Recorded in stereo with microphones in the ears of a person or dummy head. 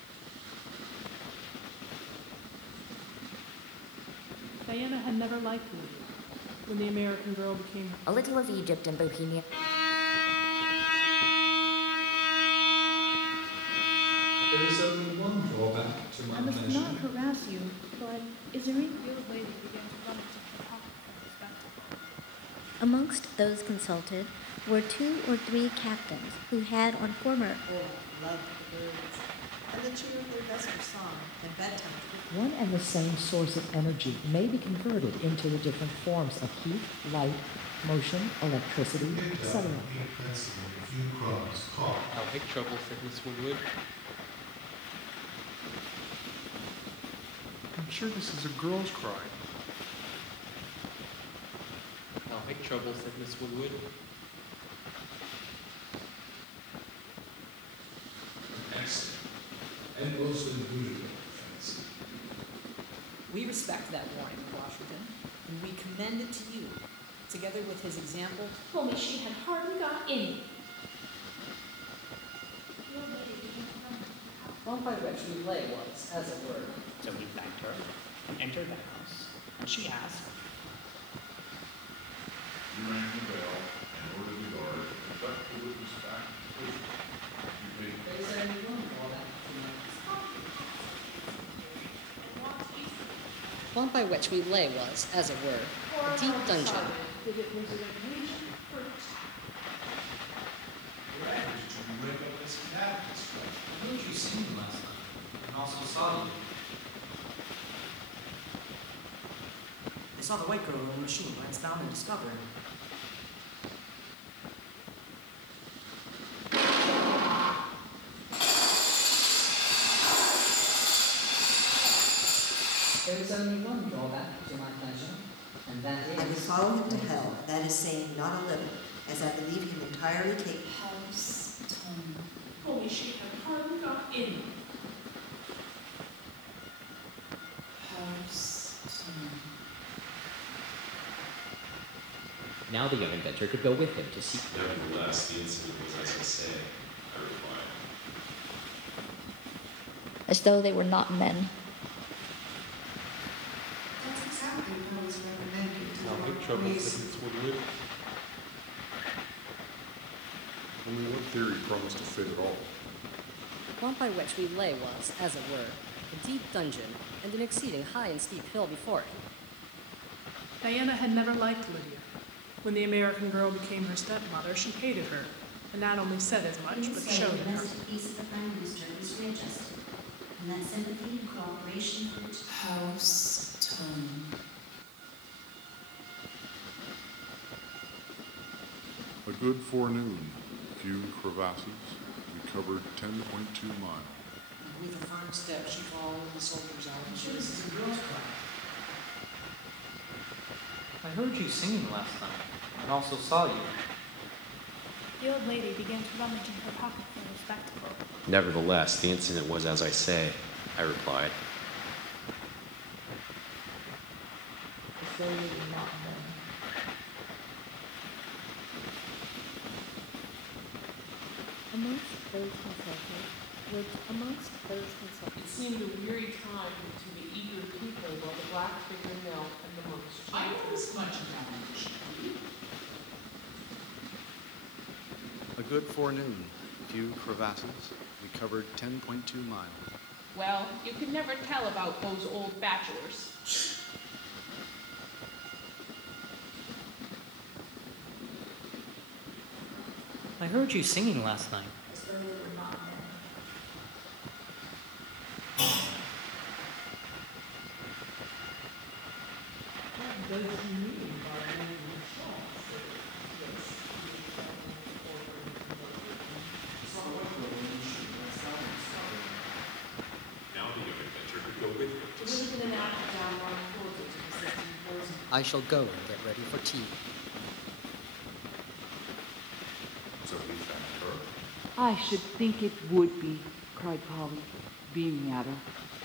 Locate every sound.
4.7 s a woman speaking: 20° right (ahead or behind), 0.6 m
8.1 s a woman speaking: 50° left (ahead or behind), 1.0 m
9.5 s a violin: 50° left (ahead or behind), 3 m
14.5 s a man speaking: 70° right (ahead or behind), 7.5 m
16.4 s a woman speaking: 10° right (ahead or behind), 1.4 m
19.0 s a woman speaking: 55° left (ahead or behind), 2 m
22.8 s a woman speaking: 40° left (ahead or behind), 0.5 m
27.7 s a woman speaking: 80° right, 2 m
32.3 s a woman speaking: 25° left (ahead or behind), 0.6 m
39.0 s a man speaking: 55° right (ahead or behind), 5.5 m
42.1 s a man speaking: centre (ahead or behind), 1.3 m
47.8 s a man speaking: 5° right (ahead or behind), 1.0 m
52.3 s a man speaking: 55° left (ahead or behind), 2.5 m
58.5 s a man speaking: 75° right (ahead or behind), 5.5 m
63.3 s a man speaking: 40° right (ahead or behind), 1.4 m
68.7 s a woman speaking: 30° right (ahead or behind), 2 m
72.9 s a woman speaking: 75° right (ahead or behind), 3 m
74.7 s a man speaking: 10° left (ahead or behind), 3 m
77.0 s a man speaking: 35° left (ahead or behind), 2 m
82.7 s a man speaking: 35° right (ahead or behind), 5.5 m
88.0 s a man speaking: 75° right (ahead or behind), 4 m
89.8 s a woman speaking: 55° right (ahead or behind), 4.5 m
93.8 s a man speaking: 45° right (ahead or behind), 0.9 m
95.9 s a woman speaking: 30° left (ahead or behind), 2.5 m
101.1 s a man speaking: 75° right (ahead or behind), 10 m
103.7 s a man speaking: 80° right, 7.5 m
110.2 s a man speaking: 85° right, 2.5 m
116.5 s an explosion: 50° right (ahead or behind), 2.5 m
118.3 s hammering: 30° left (ahead or behind), 6 m
123.1 s a man speaking: 25° right (ahead or behind), 3.5 m
126.2 s a woman speaking: 70° left (ahead or behind), 3 m
130.7 s a woman speaking: 35° right (ahead or behind), 3.5 m
132.6 s a woman speaking: 90° right, 8 m
137.7 s a woman speaking: 40° right (ahead or behind), 4.5 m
142.7 s a man speaking: 30° right (ahead or behind), 0.7 m
144.5 s a man speaking: 80° right, 7.5 m
150.3 s a woman speaking: 35° left (ahead or behind), 0.5 m
154.0 s a woman speaking: 65° right (ahead or behind), 8 m
156.0 s a man speaking: 35° right (ahead or behind), 1.6 m
160.8 s a man speaking: 55° right (ahead or behind), 1.3 m
163.8 s a man speaking: 40° right (ahead or behind), 0.5 m
170.6 s a woman speaking: 60° right (ahead or behind), 1.1 m
176.7 s a woman speaking: 50° right (ahead or behind), 7 m
182.5 s a woman speaking: 80° left, 3.5 m
189.3 s a man speaking: 45° right (ahead or behind), 0.7 m
194.6 s a woman speaking: 50° right (ahead or behind), 3.5 m
197.0 s a man speaking: 70° right (ahead or behind), 9 m
201.0 s a man speaking: 20° right (ahead or behind), 1.8 m
205.2 s a woman speaking: 35° left (ahead or behind), 1.4 m
208.3 s a man speaking: 20° right (ahead or behind), 0.8 m
215.0 s a woman speaking: 50° right (ahead or behind), 1.5 m
221.7 s a woman speaking: 30° left (ahead or behind), 0.6 m
224.1 s a woman speaking: 20° left (ahead or behind), 1.0 m
225.4 s a woman speaking: 30° left (ahead or behind), 3 m
230.3 s a woman speaking: 80° right, 9 m
235.6 s a man speaking: 70° left (ahead or behind), 0.6 m
240.3 s a woman speaking: 15° right (ahead or behind), 1.6 m
243.4 s a sneeze: 40° right (ahead or behind), 1.5 m
250.4 s a man speaking: 35° right (ahead or behind), 0.8 m
251.9 s a woman speaking: 70° right (ahead or behind), 4.5 m
255.6 s a clunk: 35° left (ahead or behind), 4 m
260.0 s a woman speaking: 50° right (ahead or behind), 2.5 m
266.8 s a man speaking: 80° right, 3.5 m
270.5 s a man speaking: 85° left, 4 m
272.2 s a woman speaking: 40° left (ahead or behind), 6 m
275.3 s a man speaking: 75° left (ahead or behind), 0.8 m
280.3 s a man speaking: 60° left (ahead or behind), 2.5 m
281.8 s a woman speaking: 5° right (ahead or behind), 0.5 m